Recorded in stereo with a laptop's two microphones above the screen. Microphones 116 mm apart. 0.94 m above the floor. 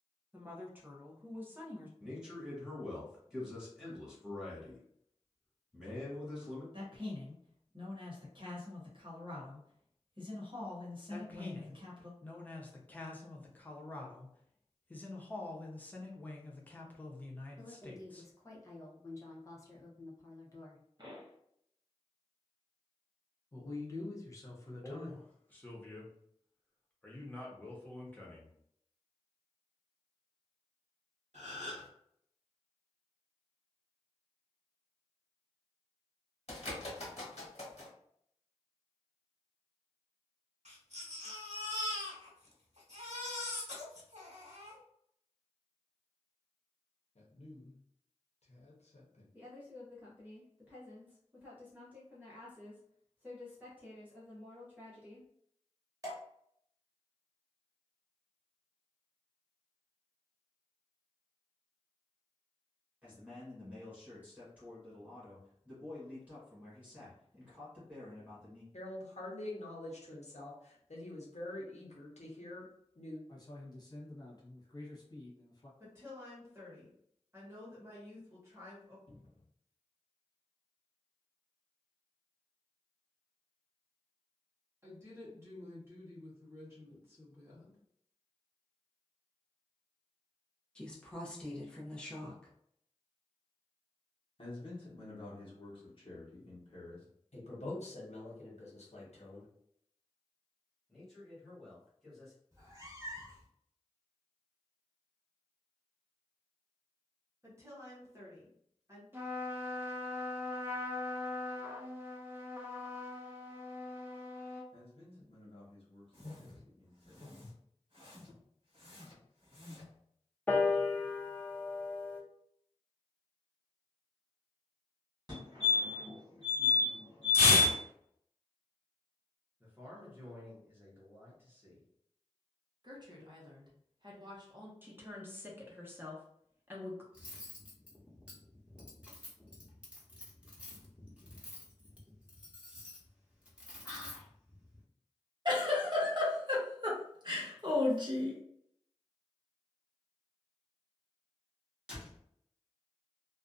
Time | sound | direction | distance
0.3 | a woman speaking | 15° right (ahead or behind) | 0.5 m
2.0 | a man speaking | 5° right (ahead or behind) | 1.4 m
6.7 | a man speaking | 45° right (ahead or behind) | 0.9 m
11.1 | a man speaking | 15° left (ahead or behind) | 0.7 m
17.6 | a woman speaking | 30° left (ahead or behind) | 0.8 m
21.0 | a pop | 35° right (ahead or behind) | 0.9 m
23.5 | a man speaking | 25° left (ahead or behind) | 0.7 m
24.8 | a man speaking | 15° left (ahead or behind) | 0.7 m
31.3 | a gasp | 75° right (ahead or behind) | 1.0 m
36.5 | a bird | 65° left (ahead or behind) | 1.2 m
40.6 | a baby crying | 75° right (ahead or behind) | 1.3 m
47.1 | a man speaking | 65° left (ahead or behind) | 0.8 m
49.3 | a woman speaking | 15° right (ahead or behind) | 0.7 m
56.0 | dripping | 30° right (ahead or behind) | 0.7 m
63.0 | a man speaking | 10° right (ahead or behind) | 1.4 m
68.7 | a woman speaking | 70° left (ahead or behind) | 0.8 m
73.3 | a man speaking | 35° left (ahead or behind) | 1.0 m
75.8 | a woman speaking | 20° right (ahead or behind) | 1.0 m
79.1 | a cupboard door | 75° left (ahead or behind) | 1.2 m
84.8 | a woman speaking | 20° right (ahead or behind) | 1.1 m
90.8 | a woman speaking | 10° left (ahead or behind) | 0.6 m
94.4 | a man speaking | 45° left (ahead or behind) | 1.0 m
97.3 | a man speaking | 70° left (ahead or behind) | 1.0 m
100.9 | a man speaking | centre (ahead or behind) | 1.2 m
102.5 | a cat meowing | 25° right (ahead or behind) | 0.8 m
107.4 | a woman speaking | 25° right (ahead or behind) | 0.8 m
109.1 | a trumpet | 20° right (ahead or behind) | 0.6 m
114.7 | a man speaking | 50° left (ahead or behind) | 1.1 m
116.1 | a whoosh | 45° right (ahead or behind) | 1.2 m
120.5 | a piano | 15° left (ahead or behind) | 0.6 m
125.3 | a fire alarm | 35° right (ahead or behind) | 1.7 m
127.3 | tearing paper | 55° left (ahead or behind) | 1.2 m
129.6 | a man speaking | 15° right (ahead or behind) | 0.9 m
132.8 | a woman speaking | 40° right (ahead or behind) | 0.8 m
134.8 | a woman speaking | 20° right (ahead or behind) | 0.8 m
137.1 | cutlery clinking | 10° right (ahead or behind) | 0.8 m
143.8 | whispering | 30° left (ahead or behind) | 0.8 m
145.4 | a giggle | 40° right (ahead or behind) | 0.7 m
151.9 | a door slam | 10° right (ahead or behind) | 0.8 m